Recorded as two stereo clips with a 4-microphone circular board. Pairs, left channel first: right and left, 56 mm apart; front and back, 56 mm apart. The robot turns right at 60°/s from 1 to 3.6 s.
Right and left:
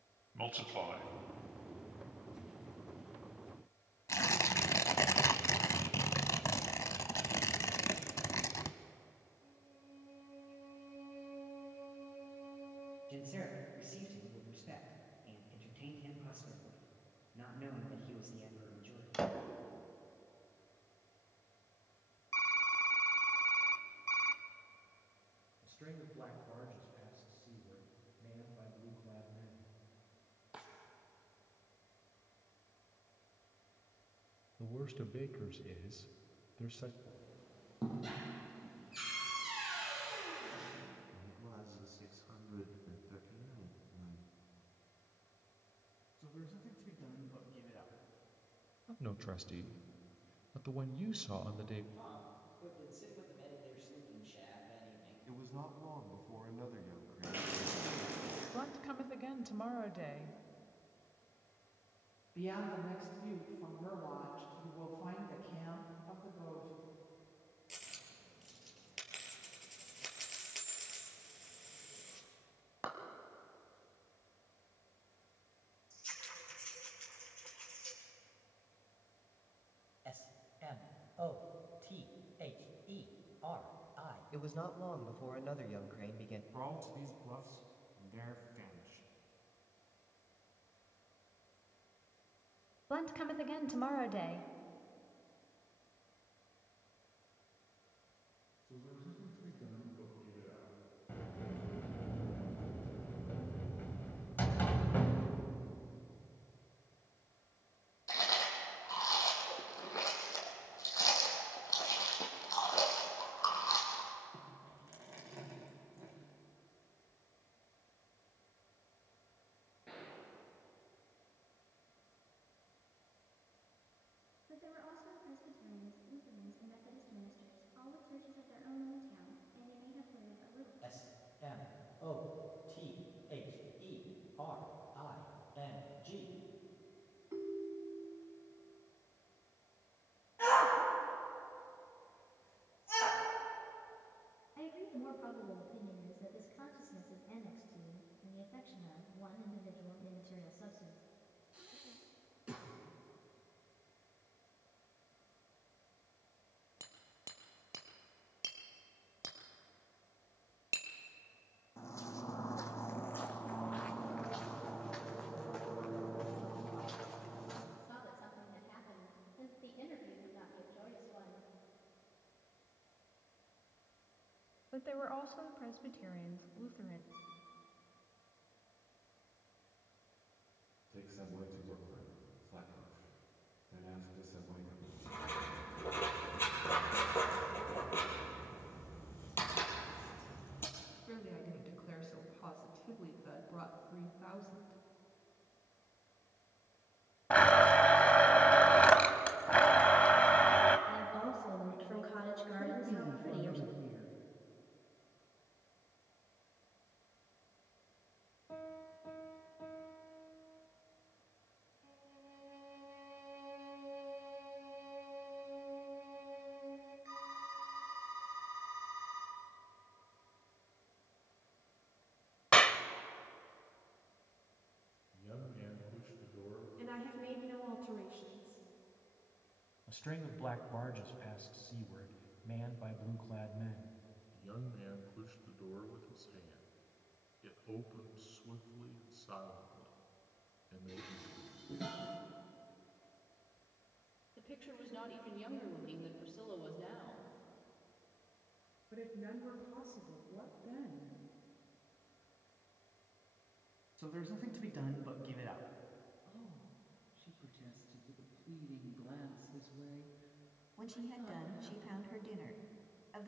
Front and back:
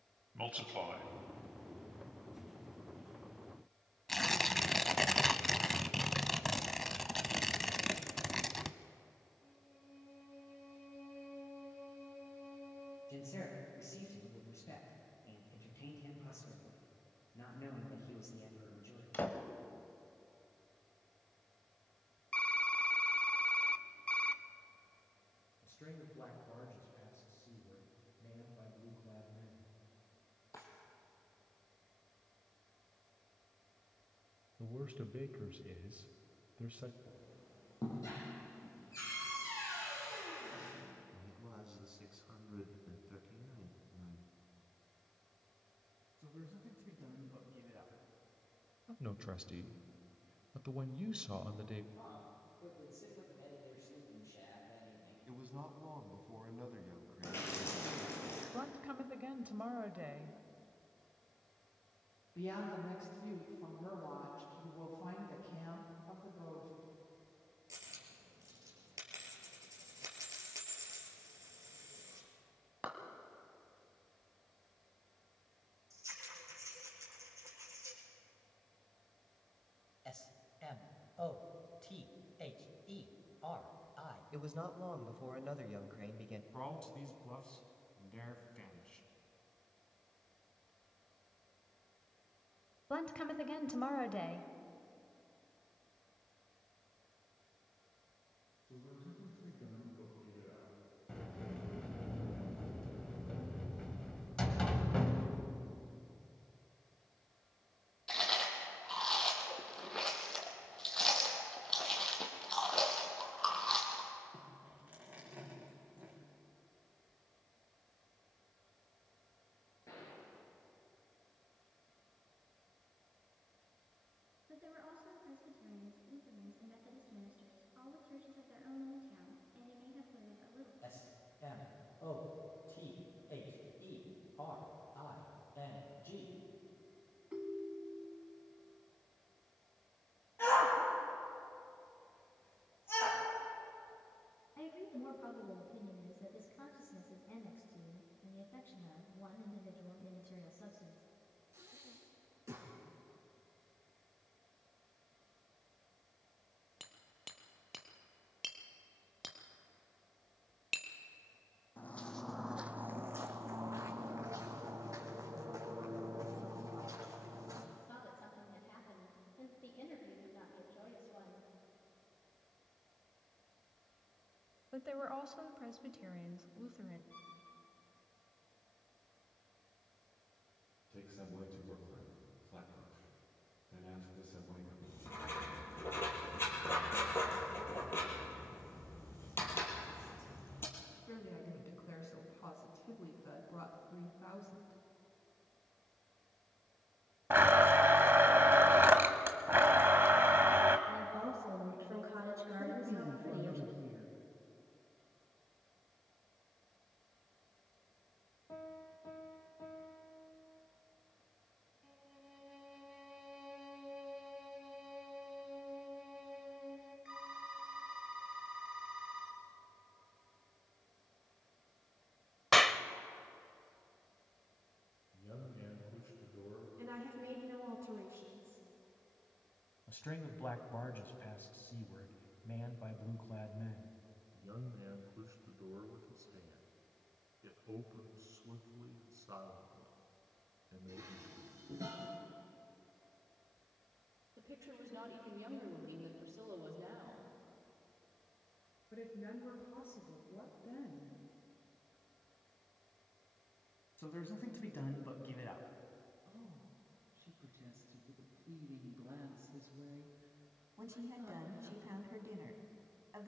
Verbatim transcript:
Multiply. Genseric received him with respect, and entertained him hospitably, not knowing that he was the Emperor Majority. A string of black barges passes seaward, manned by blue-clad men. The worst of bakers is, they're such... And it was the six hundred thirty-ninth night. So there's nothing to be done but give it up. No, trustee. But the one you saw on the day... Huh. What, did Sid put the bed in your sleeping shack that evening? It was not long before another young creature... Blunt cometh again tomorrow day. Beyond the next butte from Murlach, you will find the camp of the goat. S M O T H E R I. It was not long before another young crane began... Crawl to these bluffs and there vanish. Blunt cometh again tomorrow day. So there was nothing to be done but give it up. But there were also Presbyterians, Lutherans, and Methodist ministers, all with churches of their own in the town, and it may have flitted a little. S M O T H E R I N G. I agree the more probable opinion is that this consciousness is annexed to, and the affection of, one individual immaterial substance. Saw that something had happened, and that the interview would not be a joyous one. But there were also Presbyterians, Lutherans. Take subway to Brooklyn, Flatbush. Then ask the subway company. Clearly I couldn't declare so positively that I'd brought three thousand. I've also looked from Cottage Gardens Home for another year. The young man pushed the door. And I have made no alterations. A string of black barges passed seaward, manned by blue-clad men. The young man pushed the door with his hand. It opened swiftly and silently, and they entered. The picture was not even younger looking than Priscilla was now. But if men were possible, what then? So there's nothing to be done but give it up. Oh, she protested with a pleading glance his way. When she had done, she found her dinner.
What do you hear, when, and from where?
0.3 s a man speaking: 130° left, 1.2 m; by 1.1 s 135° left, 1.2 m
4.1 s tearing paper: 85° right, 0.6 m
9.4 s a violin: 55° left, 8 m
13.1 s a man speaking: 30° left, 5.5 m
19.1 s a door slam: 20° right, 1.2 m
22.3 s typing on a keyboard: 65° right, 0.6 m
25.6 s a man speaking: 35° left, 5 m
30.5 s a drawer: 20° left, 3 m
34.6 s a man speaking: 160° right, 1.0 m
37.1 s a squeak: 5° left, 8.5 m
41.1 s a man speaking: 100° left, 2 m
46.2 s a man speaking: 145° right, 2.5 m
48.9 s a man speaking: 145° left, 0.9 m
51.9 s a man speaking: 5° left, 7.5 m
55.3 s a man speaking: 125° left, 2.0 m
57.2 s dripping: 40° left, 3.5 m
58.5 s a woman speaking: 175° left, 1.1 m
62.4 s a woman speaking: 25° right, 6.5 m
67.7 s a dropped coin: straight behind, 3 m
72.8 s a clap: 125° left, 1.9 m
75.9 s scissors: 160° right, 4.5 m
80.0 s a man speaking: 75° left, 1.8 m
84.3 s a man speaking: 125° right, 1.2 m
86.5 s a man speaking: 75° left, 2 m
92.9 s a woman speaking: 50° right, 1.1 m
98.7 s a man speaking: 5° right, 6.5 m
101.1 s a sliding door: 65° right, 2.0 m
108.1 s chewing: 80° right, 2.5 m
114.3 s dripping: 120° left, 5.5 m
119.9 s a gunshot: 5° right, 5 m
124.5 s a woman speaking: 115° left, 3 m
130.8 s a man speaking: 30° right, 8 m
137.3 s a ringtone: 110° left, 1.4 m
140.4 s a shout: 40° right, 8 m
144.6 s a woman speaking: 45° right, 2.5 m
151.5 s breathing: 155° left, 4 m
156.8 s hammering: 90° left, 1.7 m
161.8 s footsteps: 55° right, 0.9 m; by 167.6 s 175° right, 5 m
167.7 s a woman speaking: 50° right, 7 m
174.7 s a woman speaking: 110° right, 1.0 m
177.1 s a violin: 60° left, 7.5 m
180.9 s a man speaking: 65° left, 8 m
184.8 s writing: 45° right, 3.5 m
191.1 s a woman speaking: 20° right, 3 m
197.3 s a blender: 150° right, 0.9 m
200.9 s a woman speaking: 175° left, 4.5 m
202.6 s a man speaking: 140° left, 3 m
208.5 s a piano: 30° right, 2.5 m
211.8 s a violin: 95° left, 2 m
217.1 s a phone ringing: 105° left, 2.5 m
222.5 s a clap: 80° right, 0.7 m
225.1 s a man speaking: 25° right, 6.5 m
226.8 s a woman speaking: 145° left, 3.5 m
229.9 s a man speaking: 35° right, 1.8 m
234.3 s a man speaking: straight behind, 2.5 m
240.9 s dishes clattering: straight behind, 3 m
244.4 s a woman speaking: 165° right, 6 m
248.9 s a woman speaking: 45° left, 3.5 m
254.0 s a man speaking: 40° left, 2.5 m
256.2 s a woman speaking: 145° left, 4 m
260.8 s a woman speaking: 175° left, 2.5 m